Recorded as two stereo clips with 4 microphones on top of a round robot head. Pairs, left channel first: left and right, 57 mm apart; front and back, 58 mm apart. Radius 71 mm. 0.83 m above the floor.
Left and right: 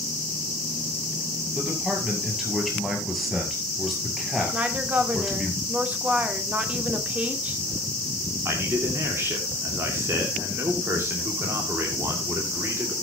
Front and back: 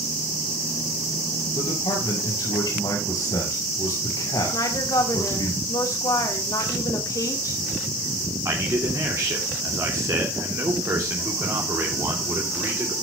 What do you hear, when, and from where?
1.6 s a man speaking: 5° right, 8.5 m
4.5 s a woman speaking: 25° right, 2.5 m
8.4 s a man speaking: 135° right, 3 m